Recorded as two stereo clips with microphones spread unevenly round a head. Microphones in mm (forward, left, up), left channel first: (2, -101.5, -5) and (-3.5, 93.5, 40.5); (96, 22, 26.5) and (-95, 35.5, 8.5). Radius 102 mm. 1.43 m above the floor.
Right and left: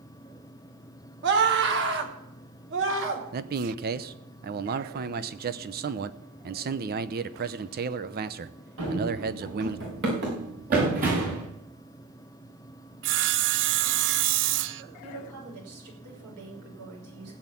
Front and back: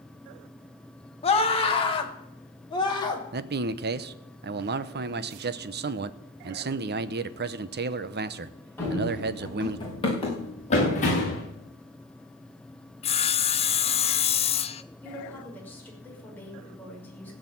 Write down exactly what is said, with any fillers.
That being the case, I will modify my suggestion somewhat and send the idea to President Taylor of Vassar and other heads of women's...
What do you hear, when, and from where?
1.2 s a scream: 55° left, 2.0 m; by 3.2 s 65° left, 3 m
3.3 s a man speaking: 135° left, 0.8 m
8.8 s running footsteps: 75° left, 7 m; by 11.4 s 40° left, 6 m
13.0 s sawing: 60° left, 0.5 m
15.0 s a woman speaking: 75° left, 5.5 m